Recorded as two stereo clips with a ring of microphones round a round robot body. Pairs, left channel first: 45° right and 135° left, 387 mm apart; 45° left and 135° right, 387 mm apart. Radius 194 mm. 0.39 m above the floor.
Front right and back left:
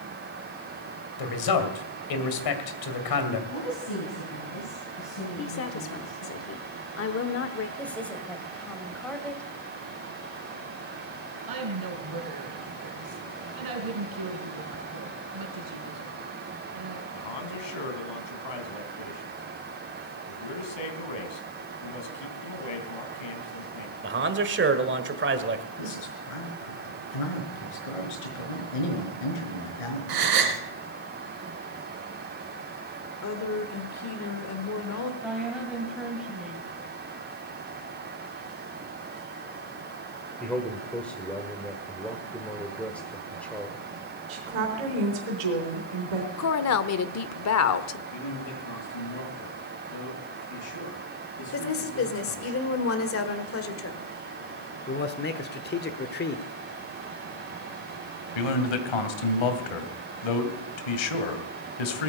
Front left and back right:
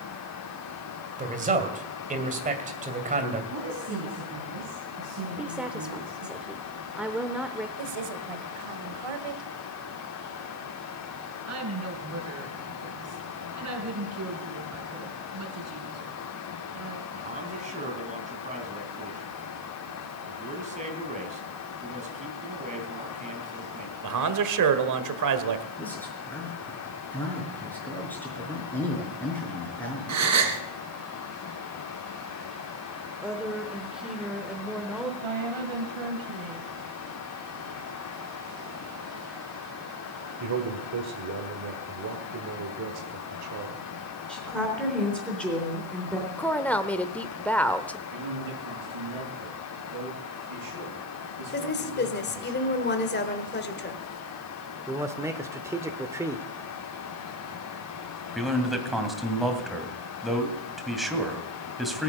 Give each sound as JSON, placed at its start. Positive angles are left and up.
{"t": 1.2, "sound": "a man speaking", "azimuth_deg": -65, "distance_m": 2.5}
{"t": 3.5, "sound": "a woman speaking", "azimuth_deg": -85, "distance_m": 4.0}
{"t": 5.4, "sound": "a woman speaking", "azimuth_deg": -50, "distance_m": 0.9}
{"t": 7.8, "sound": "a woman speaking", "azimuth_deg": -130, "distance_m": 2.0}
{"t": 11.5, "sound": "a woman speaking", "azimuth_deg": 170, "distance_m": 4.5}
{"t": 17.1, "sound": "a man speaking", "azimuth_deg": -65, "distance_m": 3.0}
{"t": 24.0, "sound": "a man speaking", "azimuth_deg": -170, "distance_m": 1.5}
{"t": 25.8, "sound": "a man speaking", "azimuth_deg": -40, "distance_m": 5.5}
{"t": 30.1, "sound": "a gasp", "azimuth_deg": 175, "distance_m": 1.9}
{"t": 33.2, "sound": "a woman speaking", "azimuth_deg": -45, "distance_m": 1.4}
{"t": 35.2, "sound": "a woman speaking", "azimuth_deg": -135, "distance_m": 2.0}
{"t": 40.4, "sound": "a man speaking", "azimuth_deg": -130, "distance_m": 1.7}
{"t": 44.3, "sound": "a woman speaking", "azimuth_deg": 135, "distance_m": 3.5}
{"t": 46.4, "sound": "a woman speaking", "azimuth_deg": -40, "distance_m": 0.9}
{"t": 48.1, "sound": "a man speaking", "azimuth_deg": -95, "distance_m": 9.0}
{"t": 51.5, "sound": "a woman speaking", "azimuth_deg": -5, "distance_m": 1.7}
{"t": 54.9, "sound": "a man speaking", "azimuth_deg": -60, "distance_m": 1.1}
{"t": 58.4, "sound": "a man speaking", "azimuth_deg": -45, "distance_m": 2.5}